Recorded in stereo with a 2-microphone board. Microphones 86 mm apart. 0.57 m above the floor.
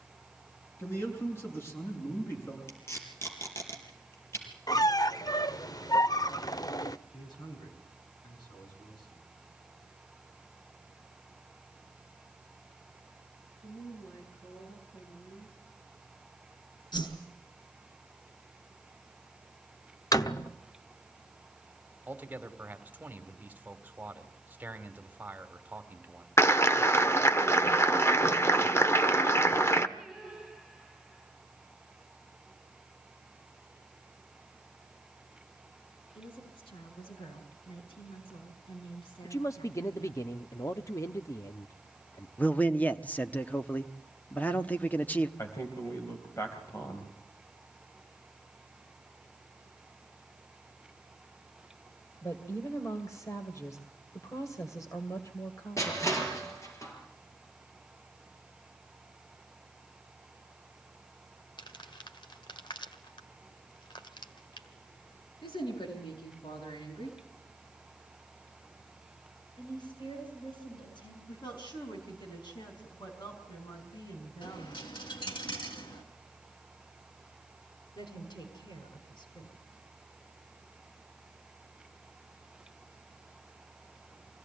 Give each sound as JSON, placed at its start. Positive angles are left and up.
{"t": 0.8, "sound": "a man speaking", "side_deg": 30, "distance_m": 7.0}
{"t": 2.7, "sound": "tape being pulled", "side_deg": 35, "distance_m": 4.0}
{"t": 4.7, "sound": "a squeak", "side_deg": 50, "distance_m": 0.6}
{"t": 7.1, "sound": "a man speaking", "side_deg": 60, "distance_m": 7.5}
{"t": 13.6, "sound": "a woman speaking", "side_deg": 50, "distance_m": 9.0}
{"t": 16.9, "sound": "a whoosh", "side_deg": 60, "distance_m": 5.5}
{"t": 20.1, "sound": "a door slam", "side_deg": 45, "distance_m": 1.0}
{"t": 22.1, "sound": "a man speaking", "side_deg": -20, "distance_m": 2.0}
{"t": 26.4, "sound": "a clap", "side_deg": 35, "distance_m": 1.0}
{"t": 30.0, "sound": "singing", "side_deg": 5, "distance_m": 9.0}
{"t": 36.1, "sound": "a woman speaking", "side_deg": 80, "distance_m": 5.0}
{"t": 39.2, "sound": "a man speaking", "side_deg": 40, "distance_m": 0.7}
{"t": 42.4, "sound": "a man speaking", "side_deg": 20, "distance_m": 0.9}
{"t": 45.4, "sound": "a man speaking", "side_deg": 35, "distance_m": 3.0}
{"t": 52.2, "sound": "a woman speaking", "side_deg": 40, "distance_m": 2.0}
{"t": 55.8, "sound": "crushing", "side_deg": 40, "distance_m": 6.0}
{"t": 61.6, "sound": "crumpling", "side_deg": 70, "distance_m": 1.6}
{"t": 65.4, "sound": "a woman speaking", "side_deg": 80, "distance_m": 7.0}
{"t": 69.6, "sound": "a woman speaking", "side_deg": 75, "distance_m": 8.5}
{"t": 71.3, "sound": "a woman speaking", "side_deg": 60, "distance_m": 5.5}
{"t": 74.4, "sound": "a dropped coin", "side_deg": 70, "distance_m": 3.5}
{"t": 78.0, "sound": "a woman speaking", "side_deg": 70, "distance_m": 5.0}